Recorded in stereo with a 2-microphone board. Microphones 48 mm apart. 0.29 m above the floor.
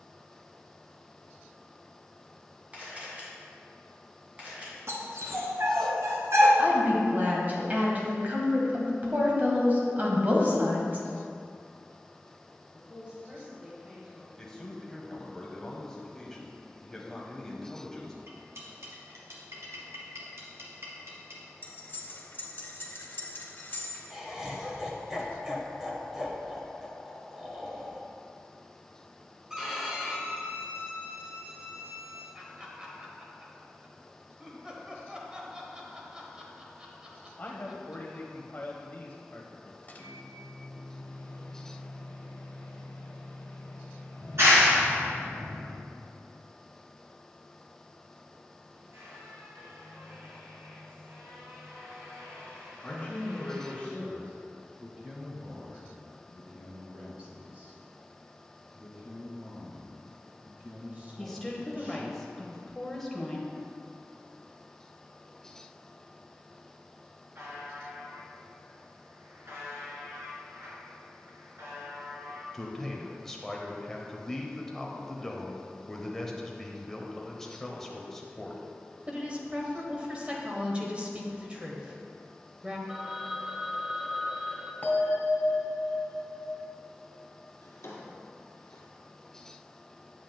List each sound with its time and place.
2.7 s a camera shutter: 30° right (ahead or behind), 2.5 m
4.9 s a dog barking: 75° right (ahead or behind), 1.1 m
6.6 s a woman speaking: 40° right (ahead or behind), 1.5 m
12.7 s a man speaking: 30° right (ahead or behind), 1.4 m
14.4 s a man speaking: 10° left (ahead or behind), 1.3 m
18.3 s cutlery clinking: 65° right (ahead or behind), 1.5 m
21.6 s cutlery clinking: 45° left (ahead or behind), 1.4 m
24.1 s laughter: 15° right (ahead or behind), 1.1 m
29.5 s a violin: 15° right (ahead or behind), 1.2 m
32.3 s laughter: 20° right (ahead or behind), 1.1 m
37.4 s a man speaking: 40° left (ahead or behind), 1.1 m
39.8 s a microwave: 35° left (ahead or behind), 0.8 m
44.2 s a clap: 65° right (ahead or behind), 2.5 m
48.8 s a squeak: 70° right (ahead or behind), 2 m
52.8 s a man speaking: 15° left (ahead or behind), 2 m
54.8 s a man speaking: 35° right (ahead or behind), 1.5 m
61.2 s a woman speaking: 5° left (ahead or behind), 0.9 m
67.3 s a buzzer: 60° right (ahead or behind), 1.6 m
72.5 s a man speaking: 5° left (ahead or behind), 0.9 m
79.1 s a woman speaking: 25° right (ahead or behind), 1.0 m
82.9 s a phone ringing: 15° right (ahead or behind), 0.9 m
84.8 s a bell: 35° left (ahead or behind), 1.6 m
87.6 s a drawer: 80° left, 1.7 m